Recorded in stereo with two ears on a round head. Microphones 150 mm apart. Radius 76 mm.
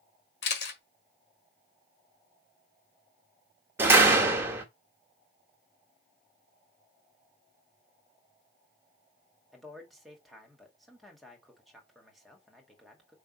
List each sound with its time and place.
0.4 s a camera shutter: 70° left (ahead or behind), 1.9 m
3.8 s a door slam: 15° right (ahead or behind), 1.5 m
9.5 s a man speaking: centre (ahead or behind), 1.9 m